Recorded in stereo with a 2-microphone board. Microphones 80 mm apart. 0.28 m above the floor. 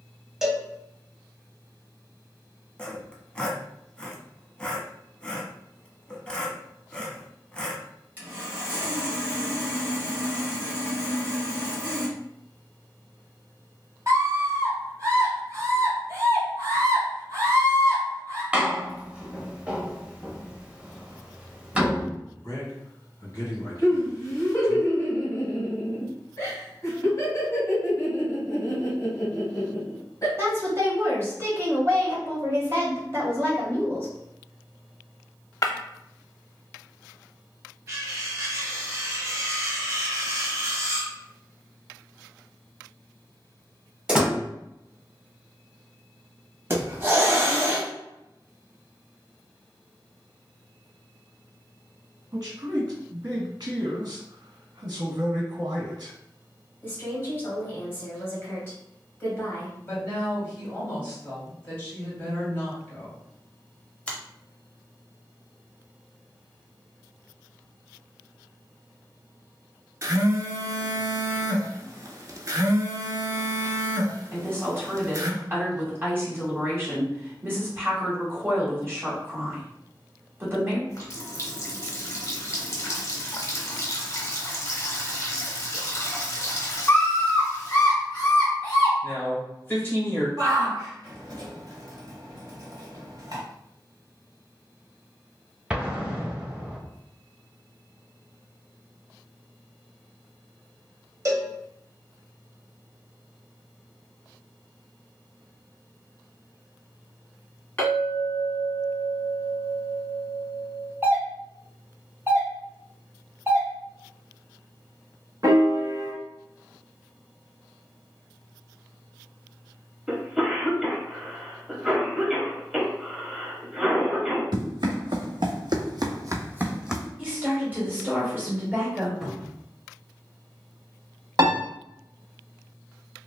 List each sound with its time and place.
0.4 s a cowbell: 5° right (ahead or behind), 0.6 m
2.8 s sawing: 10° left (ahead or behind), 0.5 m
8.2 s sawing: 20° right (ahead or behind), 1.1 m
14.1 s a scream: 45° right (ahead or behind), 1.6 m
18.5 s a door slam: 15° right (ahead or behind), 0.6 m
22.4 s a man speaking: 50° left (ahead or behind), 1.9 m
23.8 s laughter: 40° left (ahead or behind), 1.4 m
30.4 s a woman speaking: 35° right (ahead or behind), 1.3 m
35.6 s breaking glass: 45° left (ahead or behind), 0.5 m
37.9 s cutlery clinking: 40° right (ahead or behind), 0.9 m
44.1 s a door slam: 10° right (ahead or behind), 1.4 m
46.7 s a hiss: 30° right (ahead or behind), 0.6 m
52.3 s a man speaking: 60° right (ahead or behind), 1.8 m
56.8 s a woman speaking: 30° left (ahead or behind), 1.4 m
59.8 s a woman speaking: 25° left (ahead or behind), 1.8 m
64.1 s a finger snap: 15° left (ahead or behind), 0.7 m
70.0 s a phone buzzing: 45° right (ahead or behind), 0.6 m
74.3 s a woman speaking: 30° right (ahead or behind), 1.3 m
80.9 s a running tap: 40° left (ahead or behind), 0.7 m
86.9 s a scream: 15° left (ahead or behind), 0.9 m
89.0 s a man speaking: 15° left (ahead or behind), 0.9 m
90.4 s a shout: 50° right (ahead or behind), 1.5 m
95.7 s an explosion: 15° right (ahead or behind), 0.7 m
101.2 s a cowbell: 40° right (ahead or behind), 0.6 m
107.8 s a clink: 20° left (ahead or behind), 1.6 m
111.0 s a doorbell: 30° right (ahead or behind), 1.5 m
115.4 s a piano: 50° right (ahead or behind), 1.1 m
120.1 s a cough: centre (ahead or behind), 1.2 m
124.5 s running footsteps: 65° right (ahead or behind), 1.2 m; by 127.1 s centre (ahead or behind), 0.7 m
127.2 s a woman speaking: 25° right (ahead or behind), 1.6 m
129.2 s a cupboard door: 5° right (ahead or behind), 0.6 m
131.4 s a piano: 55° right (ahead or behind), 0.7 m